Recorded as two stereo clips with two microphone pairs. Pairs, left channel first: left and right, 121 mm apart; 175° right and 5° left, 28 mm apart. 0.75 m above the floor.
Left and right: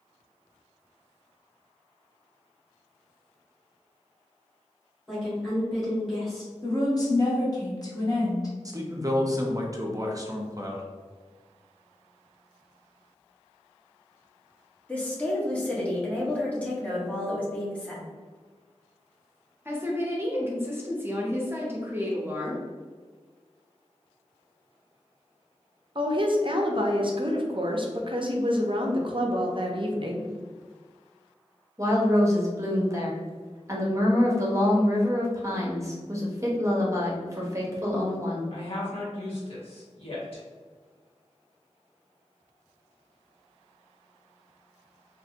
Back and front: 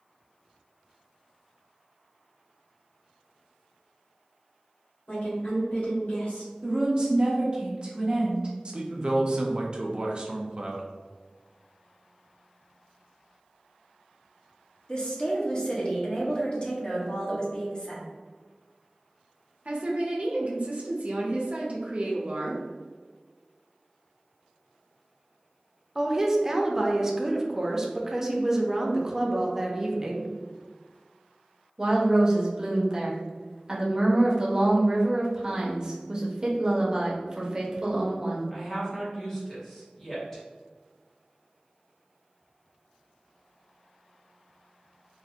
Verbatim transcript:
Like an unbidden guest. The rooms never came to an end. Sleep envelops him like to a black storm cloud. This state of lucidity enabled her to take note of all that was being said. Has there been any inconsistency on his side to create alarm? Oh, his alibi is good, of course, because he was around the club all that evening. Wild roses bloomed there, and the murmur of the long river of pines was a fit lullaby for faithful Own One. I have not used this yet.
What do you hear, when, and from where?
5.1 s a woman speaking: straight behind, 1.7 m
6.6 s a woman speaking: 45° left, 1.1 m
8.7 s a man speaking: 40° right, 0.6 m
14.9 s a woman speaking: 160° left, 1.0 m
19.6 s a woman speaking: 20° right, 0.8 m
25.9 s a woman speaking: 65° right, 0.5 m
31.8 s a woman speaking: 45° right, 0.8 m
38.5 s a woman speaking: 110° left, 1.5 m